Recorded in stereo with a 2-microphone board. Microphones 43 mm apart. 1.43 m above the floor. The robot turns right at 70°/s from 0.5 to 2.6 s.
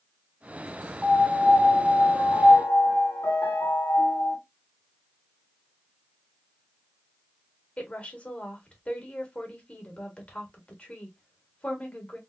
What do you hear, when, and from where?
1.0 s a piano: 10° right, 1.5 m; by 4.4 s 100° left, 1.5 m
7.8 s a woman speaking: 30° left (ahead or behind), 1.4 m